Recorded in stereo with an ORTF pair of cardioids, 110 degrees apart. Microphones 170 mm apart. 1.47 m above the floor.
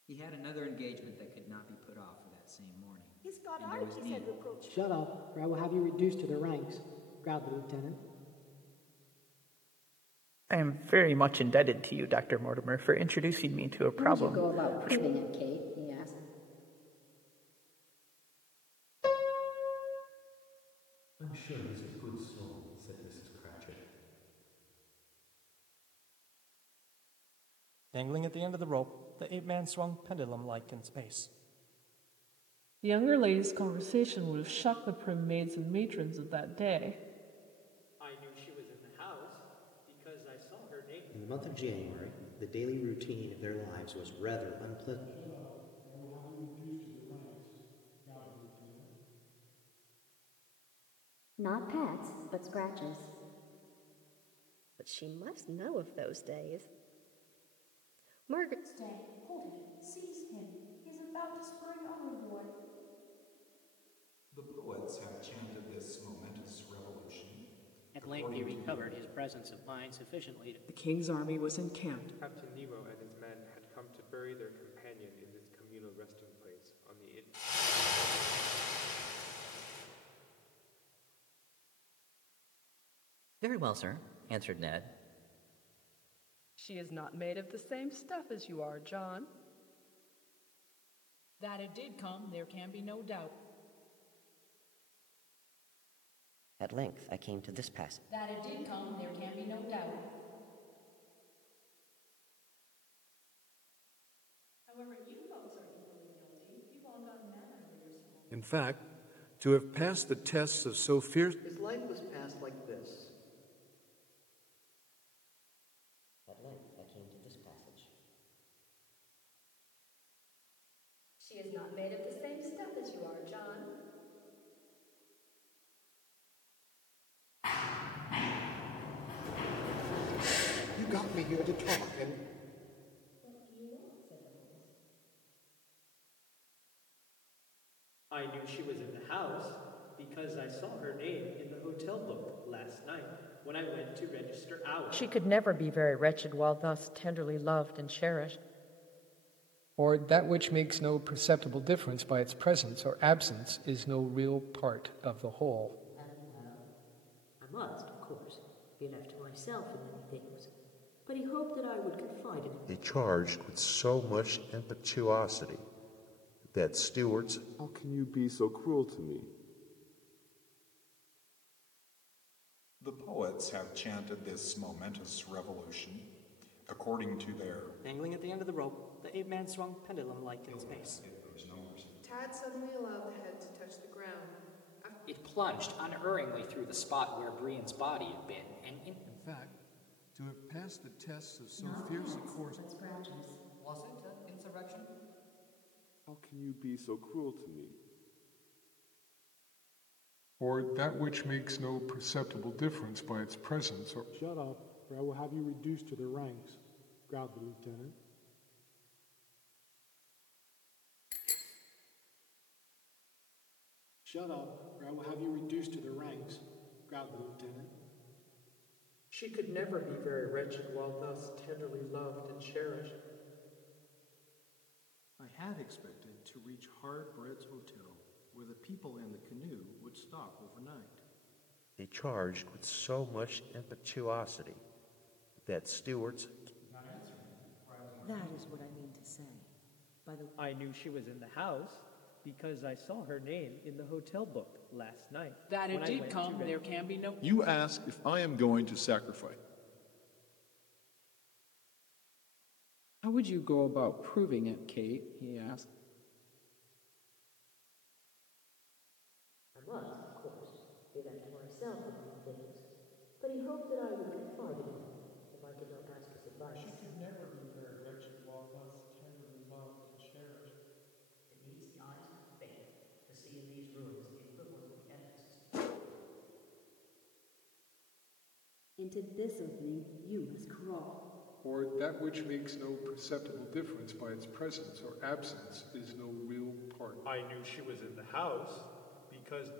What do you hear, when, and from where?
0.1 s a man speaking: 35° left, 2.5 m
3.2 s a woman speaking: 65° left, 4.5 m
4.7 s a man speaking: 55° left, 1.4 m
10.5 s a man speaking: 15° right, 0.6 m
14.0 s a woman speaking: 70° left, 2.0 m
19.0 s a piano: 25° left, 1.0 m
21.2 s a man speaking: 45° left, 6 m
27.9 s a man speaking: 30° right, 0.6 m
32.8 s a woman speaking: 40° right, 0.6 m
38.0 s a woman speaking: 65° left, 5 m
41.1 s a man speaking: 40° left, 4 m
45.1 s a man speaking: 45° left, 8 m
51.4 s a woman speaking: 70° left, 1.8 m
54.8 s a woman speaking: 55° right, 0.5 m
58.6 s a woman speaking: 45° left, 9.5 m
64.3 s a man speaking: 50° left, 6 m
67.9 s a man speaking: 65° left, 1.5 m
70.7 s a woman speaking: 30° left, 1.9 m
72.2 s a man speaking: 55° left, 1.8 m
77.3 s a splash: 55° left, 5.5 m
83.4 s a man speaking: 65° right, 0.5 m
86.6 s a woman speaking: 5° left, 0.8 m
91.4 s a woman speaking: 40° left, 1.6 m
96.6 s a man speaking: 50° right, 0.6 m
98.1 s a woman speaking: 55° left, 8 m
104.7 s a woman speaking: 70° left, 9 m
108.3 s a man speaking: 15° right, 0.5 m
111.4 s a man speaking: 65° left, 5 m
116.3 s a man speaking: 40° left, 6 m
121.2 s a woman speaking: 65° left, 7 m
127.4 s running footsteps: 50° left, 7.5 m
129.2 s breathing: 60° left, 2.5 m
130.8 s a man speaking: 45° left, 1.6 m
133.2 s a woman speaking: 45° left, 6.5 m
138.1 s a woman speaking: 65° left, 3.5 m
144.9 s a woman speaking: 10° left, 0.7 m
149.8 s a man speaking: 35° right, 0.6 m
155.9 s a woman speaking: 70° left, 9 m
157.4 s a woman speaking: 45° left, 4 m
162.7 s a man speaking: 20° left, 0.8 m
167.6 s a man speaking: 25° left, 0.7 m
172.8 s a man speaking: 45° left, 2 m
177.8 s a man speaking: 55° left, 1.5 m
180.5 s a man speaking: 50° left, 8 m
182.0 s a woman speaking: 60° left, 4.5 m
185.1 s a man speaking: 60° left, 2.5 m
189.1 s a man speaking: 20° left, 1.1 m
191.6 s a woman speaking: 45° left, 8.5 m
193.6 s a man speaking: 50° left, 5.5 m
196.1 s a man speaking: 45° left, 0.9 m
200.4 s a man speaking: 20° left, 1.1 m
204.1 s a man speaking: 35° left, 0.8 m
211.1 s a bicycle bell: 35° left, 3 m
214.1 s a man speaking: 70° left, 3 m
219.1 s a woman speaking: 60° left, 4 m
225.2 s a man speaking: 35° left, 2 m
231.8 s a man speaking: 10° left, 0.8 m
236.6 s a man speaking: 60° left, 10 m
238.0 s a woman speaking: 30° left, 2.5 m
240.4 s a woman speaking: 65° left, 0.7 m
245.5 s a woman speaking: 60° left, 1.7 m
247.2 s a man speaking: 65° left, 0.7 m
253.0 s a woman speaking: 55° left, 0.6 m
259.6 s a woman speaking: 65° left, 5 m
266.6 s a woman speaking: 45° left, 8 m
271.3 s a man speaking: 65° left, 6.5 m
275.5 s a whoosh: 70° left, 1.3 m
278.8 s a woman speaking: 40° left, 3 m
281.4 s a man speaking: 70° left, 2.5 m
287.1 s a woman speaking: 55° left, 2.5 m